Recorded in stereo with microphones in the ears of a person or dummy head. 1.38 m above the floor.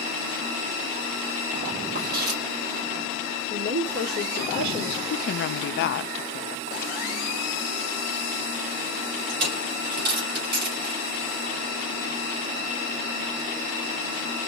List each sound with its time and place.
1.9 s footsteps: 45° right (ahead or behind), 2.5 m
3.5 s a woman speaking: 55° right (ahead or behind), 2.5 m
5.1 s a woman speaking: 60° left (ahead or behind), 0.6 m
9.3 s a dropped coin: 50° right (ahead or behind), 2.5 m